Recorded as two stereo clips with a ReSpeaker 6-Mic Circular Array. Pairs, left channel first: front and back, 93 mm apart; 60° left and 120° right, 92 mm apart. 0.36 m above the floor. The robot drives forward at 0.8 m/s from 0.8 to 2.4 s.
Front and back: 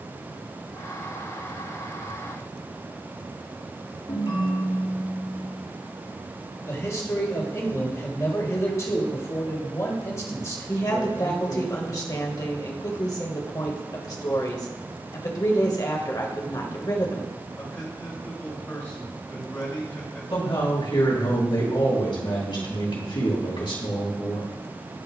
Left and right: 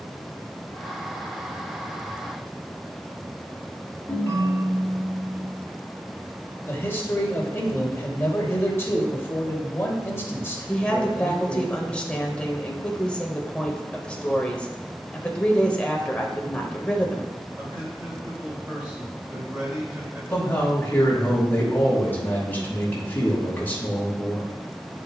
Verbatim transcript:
The history of England had never hitherto afforded one instance. He had the faculty of understanding and quickly seeing the point of the stories, and for three days after, I could not get rid of them. A difficult person, but ready to... Somehow, here at home, they always managed to make you feel like a small boy.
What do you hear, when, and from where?
4.1 s a ringtone: straight ahead, 3.5 m
6.7 s a man speaking: 20° left, 1.6 m
10.7 s a woman speaking: 10° right, 1.2 m
17.6 s a man speaking: 60° right, 2.0 m
20.3 s a man speaking: 5° right, 3 m